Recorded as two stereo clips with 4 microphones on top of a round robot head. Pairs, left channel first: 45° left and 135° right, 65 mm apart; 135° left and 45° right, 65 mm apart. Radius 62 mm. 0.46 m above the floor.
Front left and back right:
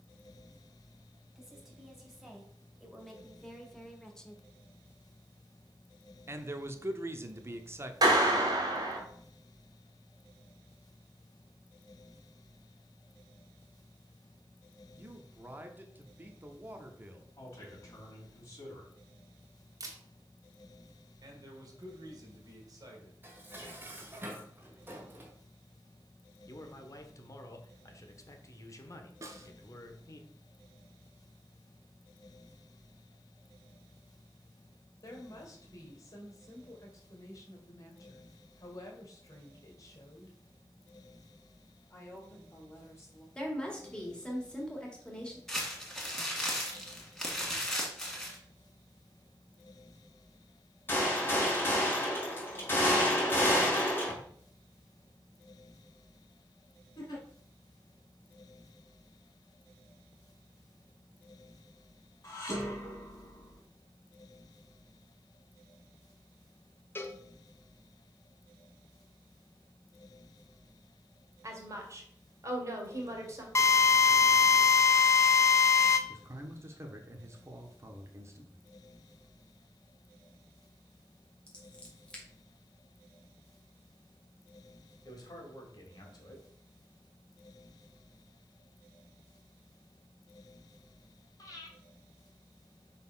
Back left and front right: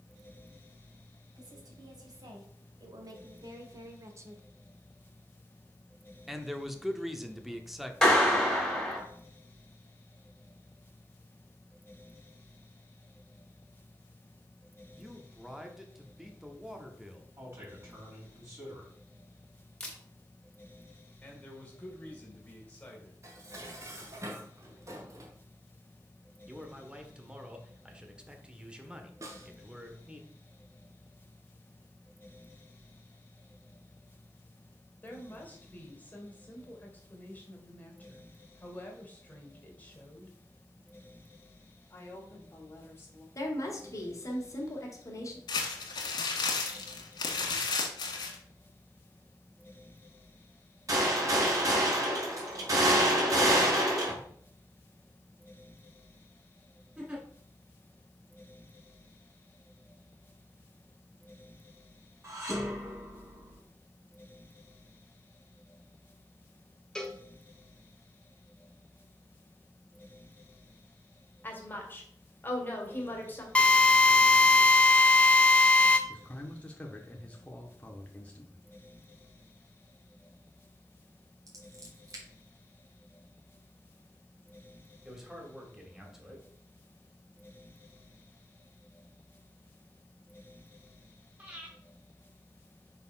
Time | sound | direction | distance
1.4 | a woman speaking | 50° right | 3 m
6.3 | a man speaking | 130° right | 0.9 m
8.0 | a clap | 145° right | 2 m
14.9 | a man speaking | 125° right | 0.9 m
17.4 | a man speaking | straight ahead | 3.5 m
19.8 | a camera shutter | 150° right | 1.9 m
21.2 | a man speaking | 155° right | 2.0 m
23.2 | dishes clattering | 80° right | 1.6 m
26.5 | a man speaking | 30° left | 1.3 m
29.2 | a snare drum | 90° right | 1.0 m
35.0 | a woman speaking | 70° left | 1.9 m
41.9 | a woman speaking | 90° left | 1.6 m
43.4 | a woman speaking | 115° left | 2 m
45.5 | crumpling | 130° left | 1.5 m
50.9 | a gunshot | 15° right | 3 m
57.0 | a giggle | 25° left | 2.5 m
62.2 | dishes clattering | straight ahead | 3 m
67.0 | a cowbell | 65° left | 1.1 m
71.4 | a woman speaking | 170° right | 2.0 m
73.5 | a drill | 70° left | 1.0 m
76.1 | a man speaking | 160° right | 1.0 m
81.5 | scissors | 30° right | 2.5 m
85.0 | a man speaking | 40° left | 2 m
91.4 | breathing | 20° left | 3 m